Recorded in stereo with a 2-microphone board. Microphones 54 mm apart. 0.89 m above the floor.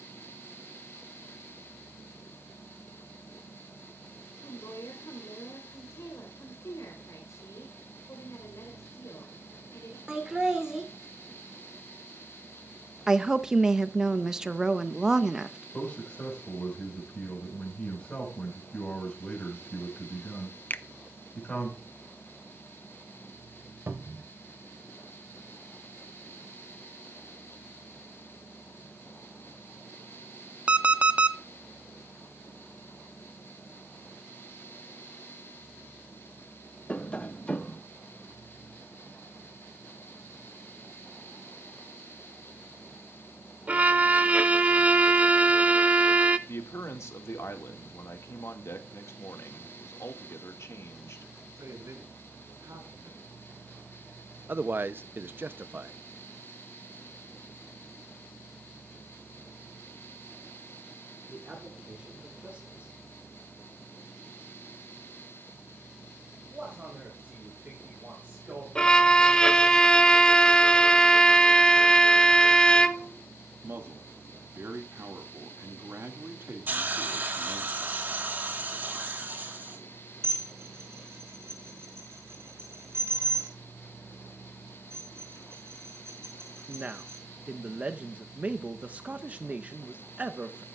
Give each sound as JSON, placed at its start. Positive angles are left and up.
{"t": 4.4, "sound": "a woman speaking", "side_deg": 70, "distance_m": 3.5}
{"t": 10.1, "sound": "laughter", "side_deg": -15, "distance_m": 3.0}
{"t": 13.1, "sound": "a woman speaking", "side_deg": -10, "distance_m": 0.7}
{"t": 15.7, "sound": "a man speaking", "side_deg": 20, "distance_m": 5.0}
{"t": 20.7, "sound": "a finger snap", "side_deg": 35, "distance_m": 0.5}
{"t": 23.9, "sound": "a cupboard door", "side_deg": -50, "distance_m": 1.2}
{"t": 30.7, "sound": "an alarm clock", "side_deg": -25, "distance_m": 0.7}
{"t": 36.9, "sound": "tapping", "side_deg": 20, "distance_m": 0.8}
{"t": 43.7, "sound": "a violin", "side_deg": -25, "distance_m": 0.6}
{"t": 46.5, "sound": "a man speaking", "side_deg": 60, "distance_m": 1.9}
{"t": 51.6, "sound": "a man speaking", "side_deg": -80, "distance_m": 6.5}
{"t": 54.5, "sound": "a man speaking", "side_deg": -40, "distance_m": 0.6}
{"t": 61.3, "sound": "a man speaking", "side_deg": -25, "distance_m": 9.5}
{"t": 66.5, "sound": "a man speaking", "side_deg": -25, "distance_m": 5.0}
{"t": 68.8, "sound": "a violin", "side_deg": 15, "distance_m": 0.7}
{"t": 73.6, "sound": "a man speaking", "side_deg": -50, "distance_m": 2.0}
{"t": 76.7, "sound": "a hiss", "side_deg": -35, "distance_m": 2.0}
{"t": 80.2, "sound": "dishes clattering", "side_deg": -60, "distance_m": 6.0}
{"t": 86.7, "sound": "a man speaking", "side_deg": -30, "distance_m": 0.7}